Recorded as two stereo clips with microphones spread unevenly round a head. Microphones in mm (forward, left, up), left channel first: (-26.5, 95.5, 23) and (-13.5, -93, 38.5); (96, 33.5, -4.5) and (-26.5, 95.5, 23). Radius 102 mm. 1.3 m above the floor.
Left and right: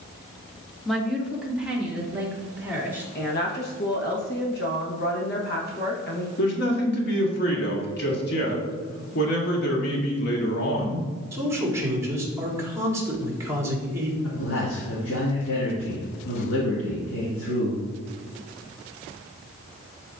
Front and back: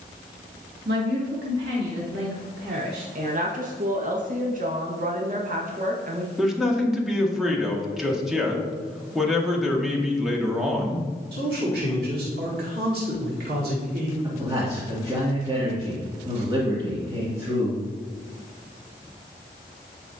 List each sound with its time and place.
0.8 s a woman speaking: 175° right, 1.8 m; by 3.0 s 165° right, 3 m
3.1 s a woman speaking: 130° left, 1.5 m
6.4 s a man speaking: 65° left, 1.8 m
11.3 s a man speaking: 165° right, 2 m
14.2 s a man speaking: 90° left, 2 m